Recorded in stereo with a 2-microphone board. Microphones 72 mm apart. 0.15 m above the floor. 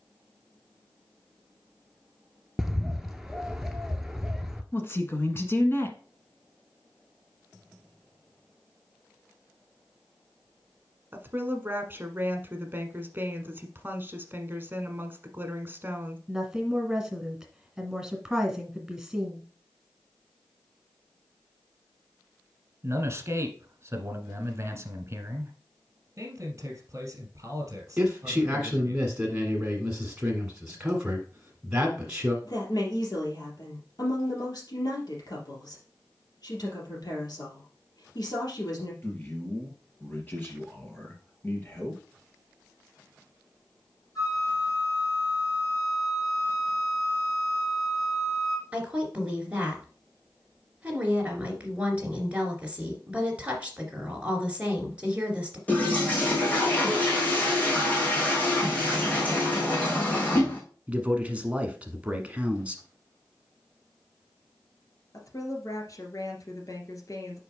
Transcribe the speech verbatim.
What's he going to do next? A thrill of rapture ran through the banker's veins as he plunged his fingers in amongst the glittering stones. Nothing more resolute and more surprising could be seen. None escape, said one of them, advancing and peering. Same thing takes place in politics. If she actually missed, at any rate, Missus Stringham's discomfort, that but show... That may easily happen among the most united couples. She took up her parasol. He saw she was... Do you, rich as you are, need help? I quite believe that. Henrietta might be wanting in delicacy, but it touched the girl all the same to hear this. He devoted his life to the Brake Hounds. A thrill of rapture ran through the banker's veins.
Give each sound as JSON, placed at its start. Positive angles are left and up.
{"t": 2.6, "sound": "a bird", "side_deg": -5, "distance_m": 0.7}
{"t": 4.7, "sound": "a woman speaking", "side_deg": 35, "distance_m": 1.3}
{"t": 11.1, "sound": "a woman speaking", "side_deg": -30, "distance_m": 1.2}
{"t": 16.3, "sound": "a woman speaking", "side_deg": -5, "distance_m": 1.6}
{"t": 22.8, "sound": "a man speaking", "side_deg": -40, "distance_m": 1.2}
{"t": 26.2, "sound": "a man speaking", "side_deg": -45, "distance_m": 2.0}
{"t": 28.0, "sound": "a man speaking", "side_deg": -15, "distance_m": 1.5}
{"t": 32.5, "sound": "a woman speaking", "side_deg": 70, "distance_m": 3.5}
{"t": 39.0, "sound": "a man speaking", "side_deg": 30, "distance_m": 2.5}
{"t": 44.1, "sound": "a flute", "side_deg": 60, "distance_m": 3.5}
{"t": 48.7, "sound": "a woman speaking", "side_deg": -15, "distance_m": 2.5}
{"t": 55.7, "sound": "a toilet flushing", "side_deg": 20, "distance_m": 2.0}
{"t": 60.9, "sound": "a man speaking", "side_deg": -20, "distance_m": 1.1}
{"t": 65.1, "sound": "a woman speaking", "side_deg": 55, "distance_m": 2.5}